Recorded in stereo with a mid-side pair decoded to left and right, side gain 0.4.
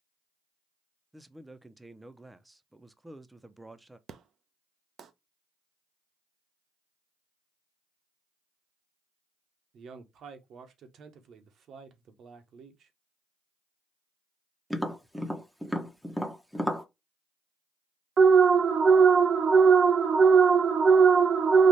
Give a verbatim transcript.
This window contained no glass, but was closed with a broad shut. The young pike watched attentively the flight of the black leech.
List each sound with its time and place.
1.1 s a man speaking: 10° right, 0.7 m
4.1 s an explosion: 65° right, 0.6 m
9.7 s a man speaking: 65° right, 1.0 m
14.7 s tapping: 5° left, 0.8 m
18.2 s an alarm: 45° right, 0.8 m